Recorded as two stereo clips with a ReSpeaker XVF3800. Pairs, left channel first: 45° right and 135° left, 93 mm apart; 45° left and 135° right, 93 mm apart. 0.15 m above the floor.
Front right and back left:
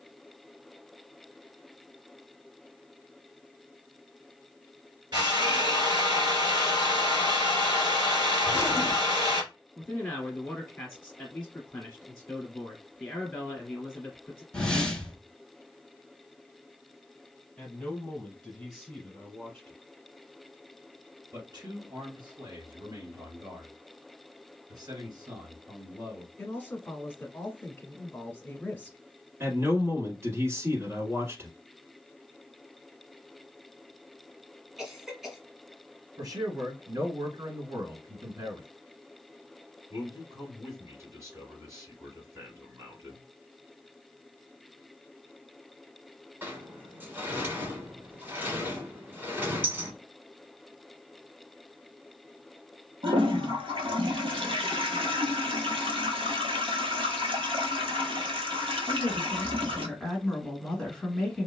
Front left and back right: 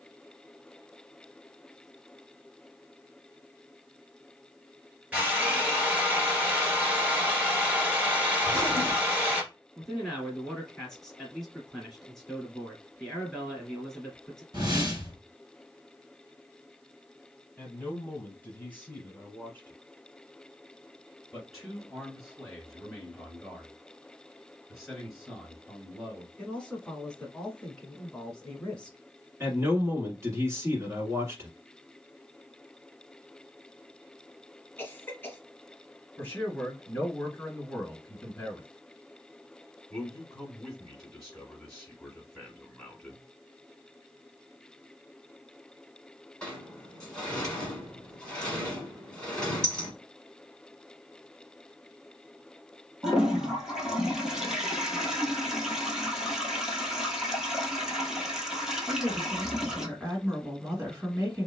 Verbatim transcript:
Within an hour, the water casks at least replenished and stowed aboard, the Arabella and the Elizabeth put to... At no moment did he see that I watched him. But two armed slaves remained on guard. The setting sun hung low. It also follows that all thinking involves a risk. At no moment did he see that I watched him. For sheer work, no worker in the world can compare with him. Will you come with me to discover the secret of Phantom Mountain? We need to thank our admirable mother for making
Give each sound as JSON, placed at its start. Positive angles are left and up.
{"t": 5.1, "sound": "a drill", "azimuth_deg": 150, "distance_m": 1.4}
{"t": 8.4, "sound": "a zipper", "azimuth_deg": -90, "distance_m": 1.0}
{"t": 9.8, "sound": "a man speaking", "azimuth_deg": -40, "distance_m": 1.7}
{"t": 14.5, "sound": "a whoosh", "azimuth_deg": -125, "distance_m": 1.2}
{"t": 17.6, "sound": "a man speaking", "azimuth_deg": 25, "distance_m": 1.5}
{"t": 21.3, "sound": "a man speaking", "azimuth_deg": 135, "distance_m": 1.7}
{"t": 26.4, "sound": "a man speaking", "azimuth_deg": -15, "distance_m": 1.2}
{"t": 29.4, "sound": "a man speaking", "azimuth_deg": 180, "distance_m": 1.4}
{"t": 34.8, "sound": "a cough", "azimuth_deg": 55, "distance_m": 1.3}
{"t": 36.2, "sound": "a man speaking", "azimuth_deg": 125, "distance_m": 1.9}
{"t": 39.9, "sound": "a man speaking", "azimuth_deg": 125, "distance_m": 1.9}
{"t": 46.4, "sound": "a sliding door", "azimuth_deg": 110, "distance_m": 1.2}
{"t": 53.0, "sound": "a toilet flushing", "azimuth_deg": 145, "distance_m": 0.8}
{"t": 58.9, "sound": "a woman speaking", "azimuth_deg": -125, "distance_m": 1.8}